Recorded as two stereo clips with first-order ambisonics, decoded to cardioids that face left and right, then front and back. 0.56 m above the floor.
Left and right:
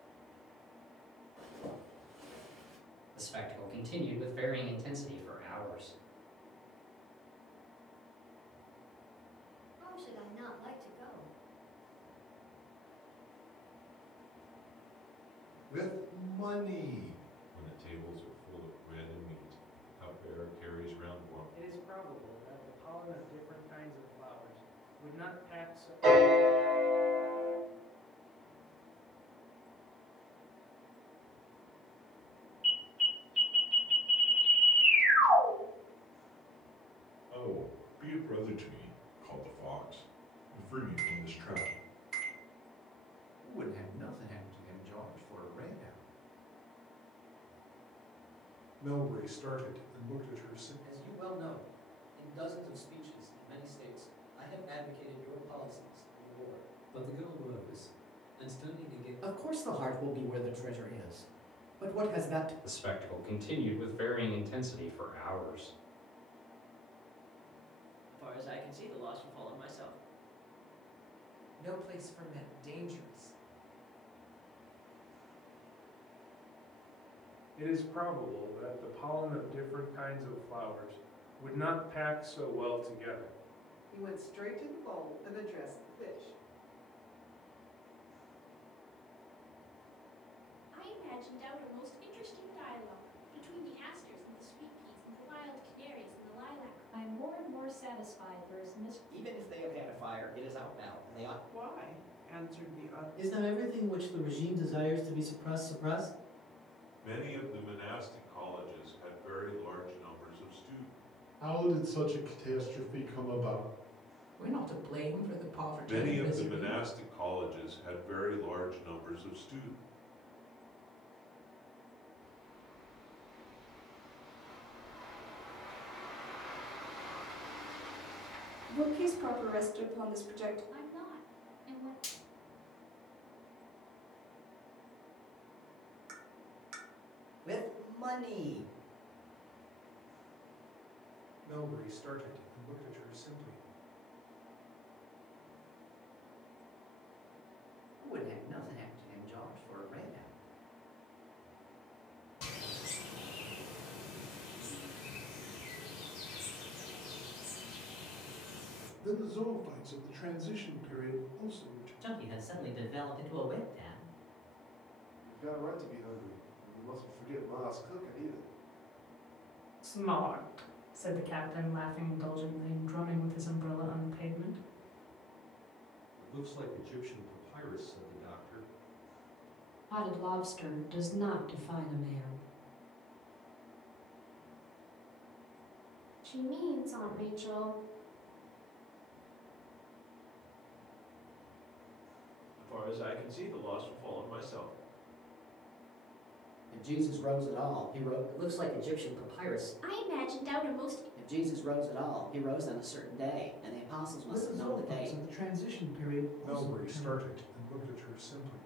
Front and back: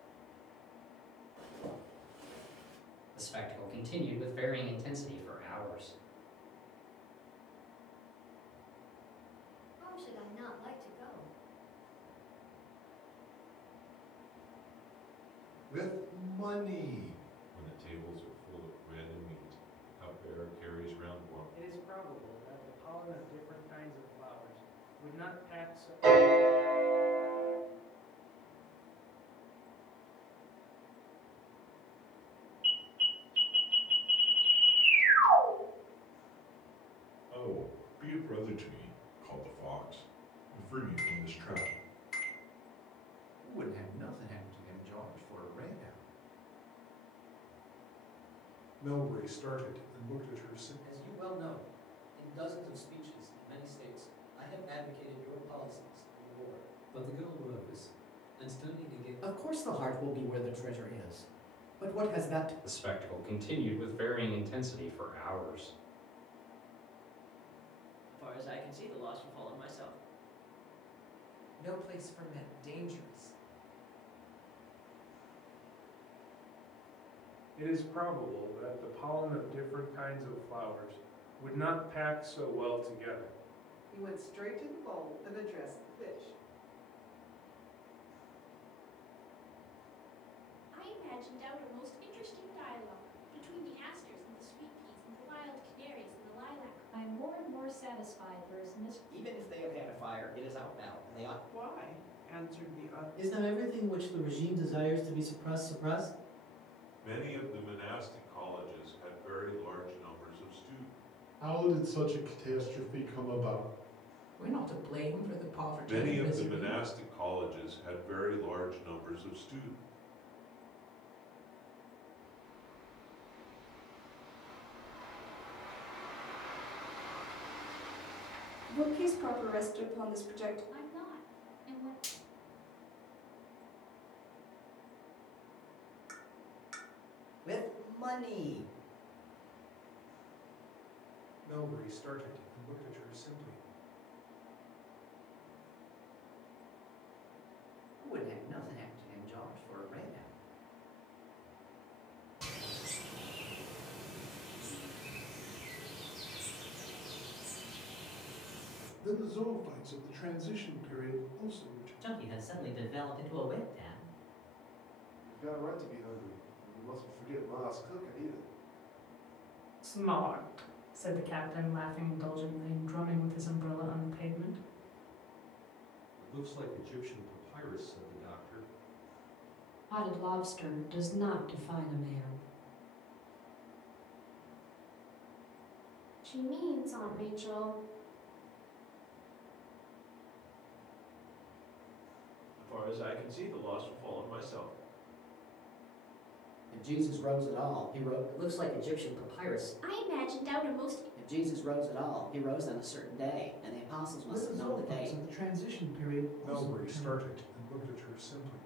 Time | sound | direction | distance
1.4 | a zipper | 170° left | 1.4 m
3.1 | a man speaking | 55° right | 1.0 m
9.8 | a woman speaking | 45° right | 0.8 m
15.7 | a man speaking | 110° left | 0.8 m
17.5 | a man speaking | 110° left | 1.9 m
21.5 | a man speaking | 30° left | 0.6 m
26.0 | a piano | 155° right | 1.1 m
32.6 | an alarm | 175° left | 1.5 m
37.3 | a man speaking | 70° left | 1.5 m
41.0 | a microwave | 55° right | 0.6 m
43.4 | a man speaking | 165° left | 0.8 m
48.8 | a man speaking | 40° left | 0.8 m
50.8 | a man speaking | 145° right | 1.1 m
56.9 | a man speaking | 85° left | 1.4 m
59.2 | a man speaking | 75° right | 0.6 m
62.6 | a man speaking | 100° left | 1.7 m
68.1 | a man speaking | 130° right | 0.6 m
71.6 | a woman speaking | 25° right | 0.7 m
77.6 | a man speaking | 165° left | 0.8 m
83.9 | a woman speaking | 105° left | 1.4 m
90.7 | a woman speaking | 160° left | 1.5 m
96.9 | a woman speaking | 140° left | 1.1 m
99.1 | a man speaking | 130° right | 0.8 m
101.5 | a woman speaking | 15° left | 0.6 m
103.2 | a man speaking | straight behind | 1.9 m
107.0 | a man speaking | 75° left | 1.0 m
111.4 | a man speaking | 175° right | 1.7 m
114.4 | a woman speaking | 90° right | 0.8 m
115.9 | a man speaking | 125° left | 0.7 m
122.2 | a bird | 170° left | 1.5 m
128.7 | a woman speaking | 140° right | 1.3 m
130.7 | a woman speaking | 135° right | 0.6 m
132.0 | frying | 65° left | 1.0 m
136.1 | tapping | 120° right | 0.7 m
137.4 | a man speaking | 30° right | 0.7 m
141.4 | a man speaking | 155° right | 1.2 m
148.0 | a man speaking | 65° left | 1.2 m
152.4 | a bird | 100° left | 0.7 m
159.0 | a man speaking | 20° left | 1.3 m
162.0 | a man speaking | 60° left | 1.0 m
165.2 | a man speaking | 140° right | 1.2 m
169.8 | a woman speaking | 120° left | 1.7 m
176.2 | a man speaking | 150° left | 1.7 m
179.9 | a woman speaking | 25° left | 1.1 m
186.2 | a woman speaking | 85° right | 0.8 m
192.6 | a man speaking | 170° left | 1.1 m
196.7 | a woman speaking | 155° left | 0.9 m
198.3 | a man speaking | 90° right | 0.6 m
199.8 | a woman speaking | 170° right | 0.7 m
201.2 | a woman speaking | 115° right | 0.6 m
204.3 | a man speaking | straight behind | 1.9 m
206.4 | a man speaking | 95° left | 1.8 m